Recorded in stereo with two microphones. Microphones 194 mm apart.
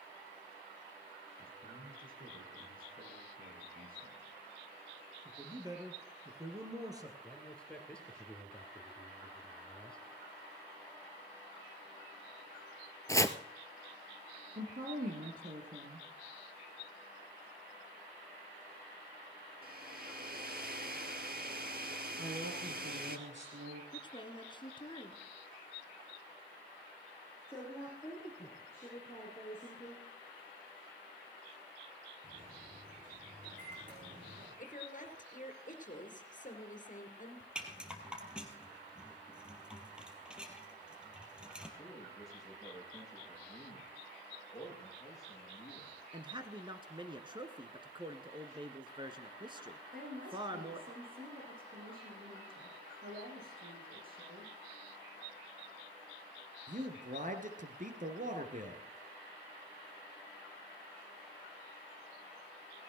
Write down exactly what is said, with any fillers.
E quindi dare, e quello non sappiamo, aspetta, questo ci diventa I'm probably on telephone. I love you last night. Which way had she turned? So not thirty. She replied innocently. If your left ear itches, someone is saying un- And had we not many a trophy, but according to old Babel's version of history, far more... You bribed it to beat the water bill.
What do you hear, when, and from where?
1.4 s a man speaking: 45° right (ahead or behind), 6.5 m; by 4.3 s 50° right (ahead or behind), 4.5 m
5.2 s a man speaking: 20° right (ahead or behind), 2 m
7.2 s a man speaking: 5° left (ahead or behind), 2.5 m
13.1 s chopping: 15° left (ahead or behind), 0.8 m
14.6 s a woman speaking: 45° right (ahead or behind), 2.5 m
19.6 s a hair dryer: 55° right (ahead or behind), 1.1 m
22.2 s a woman speaking: 75° right (ahead or behind), 5 m
23.9 s a woman speaking: 25° left (ahead or behind), 1.6 m
27.5 s a woman speaking: 10° left (ahead or behind), 5.5 m
32.2 s a microwave: 40° right (ahead or behind), 6.5 m
34.6 s a woman speaking: 45° left (ahead or behind), 2.5 m
37.5 s a rattle: 5° right (ahead or behind), 2 m
41.8 s a man speaking: 20° left (ahead or behind), 8 m
46.1 s a man speaking: 25° right (ahead or behind), 1.1 m
49.9 s a woman speaking: 45° right (ahead or behind), 8 m
56.7 s a man speaking: 45° right (ahead or behind), 2 m